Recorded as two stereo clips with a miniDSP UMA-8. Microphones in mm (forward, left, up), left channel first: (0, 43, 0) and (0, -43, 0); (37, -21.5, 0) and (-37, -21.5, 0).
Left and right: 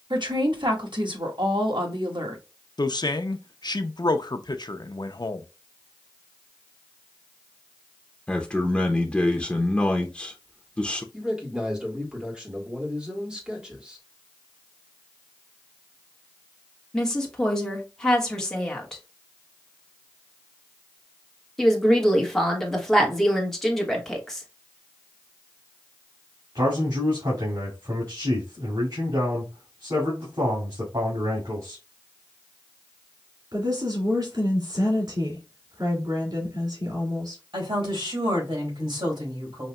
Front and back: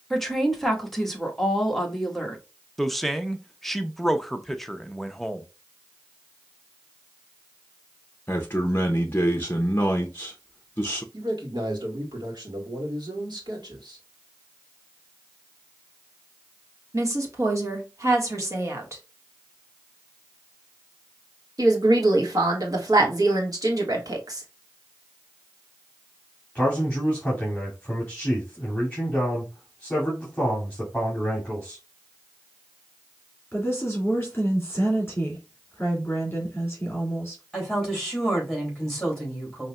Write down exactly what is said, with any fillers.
Her trained faculties were all on the alert. So saying, she broke her pitcher and went home. After many days and nights, the He recognized a reproduction of one of his own sketches. Missus Poyser has her say out. She was greedily fond of the flat Zealand gingerbread cakes. Tarzan drew his hunting knife from its sheath and, reaching down, severed the thongs that bound her ankles. But this is worse than insanity, cried Brandon as he almost... I felt assured that in consulting you, Colby,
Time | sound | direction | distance
0.1 | a woman speaking | 85° right | 1.2 m
2.8 | a man speaking | 85° left | 0.5 m
8.3 | a man speaking | 20° left | 0.6 m
11.1 | a man speaking | 170° right | 1.6 m
16.9 | a woman speaking | 170° left | 1.2 m
21.6 | a woman speaking | 175° left | 1.4 m
26.6 | a man speaking | 75° right | 2.5 m
33.5 | a woman speaking | 65° right | 2 m
37.5 | a woman speaking | 85° right | 3.5 m